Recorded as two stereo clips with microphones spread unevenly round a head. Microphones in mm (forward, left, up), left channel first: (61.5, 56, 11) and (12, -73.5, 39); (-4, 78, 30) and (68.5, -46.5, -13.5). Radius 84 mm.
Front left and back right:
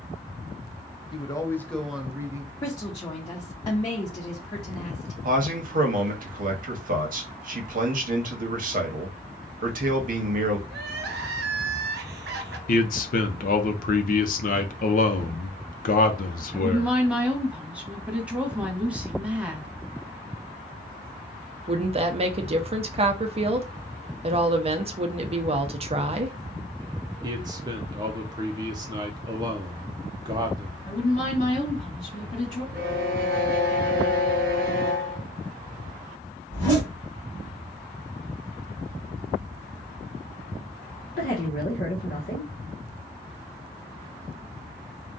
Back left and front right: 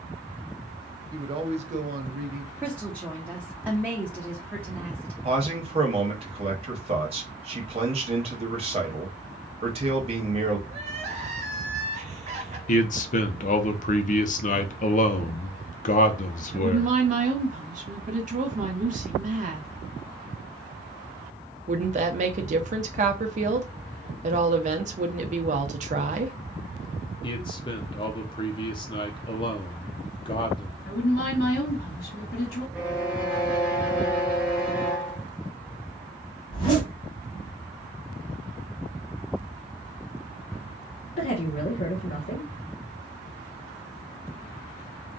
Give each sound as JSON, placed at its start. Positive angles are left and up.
{"t": 1.1, "sound": "a man speaking", "azimuth_deg": 10, "distance_m": 0.7}
{"t": 2.6, "sound": "a woman speaking", "azimuth_deg": 15, "distance_m": 0.8}
{"t": 5.2, "sound": "a man speaking", "azimuth_deg": -90, "distance_m": 1.0}
{"t": 10.7, "sound": "crying", "azimuth_deg": -115, "distance_m": 0.5}
{"t": 12.7, "sound": "a man speaking", "azimuth_deg": 80, "distance_m": 0.6}
{"t": 16.5, "sound": "a woman speaking", "azimuth_deg": -30, "distance_m": 1.1}
{"t": 21.7, "sound": "a woman speaking", "azimuth_deg": -65, "distance_m": 0.7}
{"t": 27.2, "sound": "a man speaking", "azimuth_deg": -175, "distance_m": 0.5}
{"t": 30.9, "sound": "a woman speaking", "azimuth_deg": 115, "distance_m": 2.5}
{"t": 32.7, "sound": "a violin", "azimuth_deg": -145, "distance_m": 0.5}
{"t": 36.5, "sound": "a zipper", "azimuth_deg": 155, "distance_m": 1.6}
{"t": 41.2, "sound": "a woman speaking", "azimuth_deg": 105, "distance_m": 1.0}